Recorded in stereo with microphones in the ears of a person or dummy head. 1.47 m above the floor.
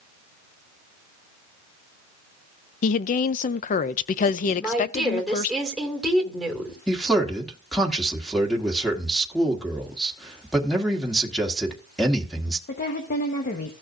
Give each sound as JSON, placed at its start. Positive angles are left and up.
{"t": 2.8, "sound": "a woman speaking", "side_deg": 45, "distance_m": 0.6}
{"t": 4.5, "sound": "a woman speaking", "side_deg": 0, "distance_m": 2.5}
{"t": 6.9, "sound": "a man speaking", "side_deg": 0, "distance_m": 1.6}
{"t": 12.7, "sound": "a woman speaking", "side_deg": 45, "distance_m": 1.3}